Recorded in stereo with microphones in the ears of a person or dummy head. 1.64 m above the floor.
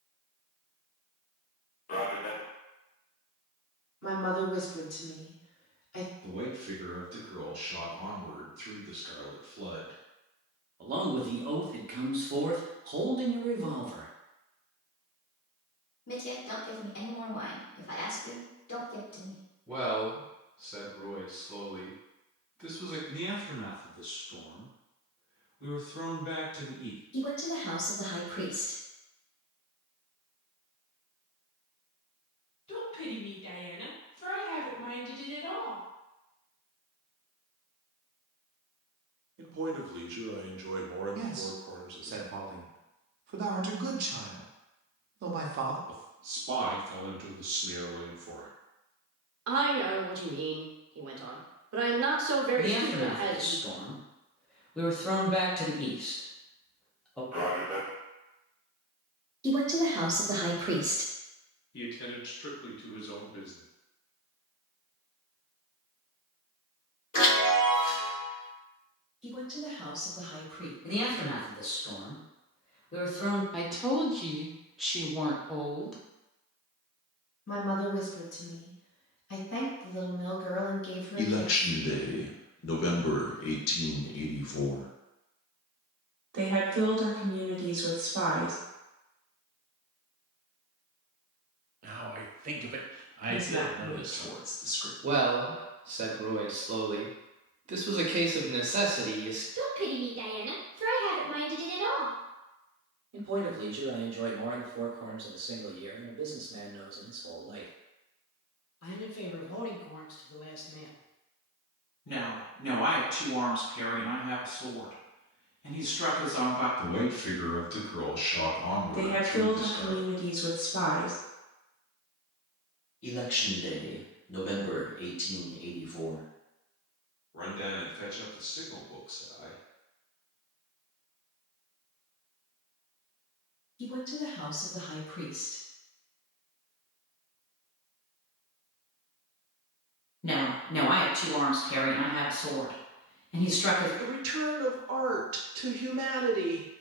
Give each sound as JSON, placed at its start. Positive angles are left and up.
{"t": 1.9, "sound": "a man speaking", "side_deg": 40, "distance_m": 0.5}
{"t": 4.0, "sound": "a woman speaking", "side_deg": 80, "distance_m": 1.5}
{"t": 6.2, "sound": "a man speaking", "side_deg": -40, "distance_m": 0.6}
{"t": 10.8, "sound": "a man speaking", "side_deg": -45, "distance_m": 0.6}
{"t": 16.1, "sound": "a woman speaking", "side_deg": 65, "distance_m": 1.3}
{"t": 19.7, "sound": "a man speaking", "side_deg": -5, "distance_m": 1.3}
{"t": 23.1, "sound": "a man speaking", "side_deg": 65, "distance_m": 1.4}
{"t": 27.1, "sound": "a woman speaking", "side_deg": 80, "distance_m": 1.2}
{"t": 32.7, "sound": "a woman speaking", "side_deg": 40, "distance_m": 1.1}
{"t": 39.4, "sound": "a man speaking", "side_deg": -65, "distance_m": 0.6}
{"t": 41.1, "sound": "a man speaking", "side_deg": -50, "distance_m": 0.5}
{"t": 45.9, "sound": "a man speaking", "side_deg": -60, "distance_m": 0.5}
{"t": 49.5, "sound": "a woman speaking", "side_deg": -85, "distance_m": 0.6}
{"t": 52.6, "sound": "a man speaking", "side_deg": 5, "distance_m": 0.7}
{"t": 57.3, "sound": "a man speaking", "side_deg": -15, "distance_m": 1.0}
{"t": 59.4, "sound": "a woman speaking", "side_deg": -15, "distance_m": 0.5}
{"t": 61.7, "sound": "a man speaking", "side_deg": 65, "distance_m": 0.8}
{"t": 67.1, "sound": "a chime", "side_deg": 40, "distance_m": 1.4}
{"t": 69.2, "sound": "a woman speaking", "side_deg": 0, "distance_m": 1.2}
{"t": 70.8, "sound": "a man speaking", "side_deg": 40, "distance_m": 1.1}
{"t": 73.5, "sound": "a woman speaking", "side_deg": 0, "distance_m": 0.5}
{"t": 77.5, "sound": "a woman speaking", "side_deg": 80, "distance_m": 1.7}
{"t": 81.2, "sound": "a man speaking", "side_deg": 75, "distance_m": 0.6}
{"t": 86.3, "sound": "a woman speaking", "side_deg": -65, "distance_m": 0.7}
{"t": 91.8, "sound": "a man speaking", "side_deg": -45, "distance_m": 0.6}
{"t": 93.3, "sound": "a woman speaking", "side_deg": 20, "distance_m": 0.9}
{"t": 95.0, "sound": "a man speaking", "side_deg": -40, "distance_m": 0.5}
{"t": 99.5, "sound": "a woman speaking", "side_deg": -80, "distance_m": 0.6}
{"t": 103.1, "sound": "a man speaking", "side_deg": -85, "distance_m": 0.6}
{"t": 108.8, "sound": "a man speaking", "side_deg": 80, "distance_m": 0.8}
{"t": 112.0, "sound": "a woman speaking", "side_deg": 75, "distance_m": 1.7}
{"t": 116.8, "sound": "a man speaking", "side_deg": 60, "distance_m": 1.4}
{"t": 118.9, "sound": "a woman speaking", "side_deg": 55, "distance_m": 0.7}
{"t": 123.0, "sound": "a man speaking", "side_deg": 40, "distance_m": 1.5}
{"t": 127.3, "sound": "a man speaking", "side_deg": 55, "distance_m": 0.9}
{"t": 133.8, "sound": "a woman speaking", "side_deg": 80, "distance_m": 1.7}
{"t": 140.2, "sound": "a woman speaking", "side_deg": 70, "distance_m": 0.8}
{"t": 144.0, "sound": "a woman speaking", "side_deg": -75, "distance_m": 0.6}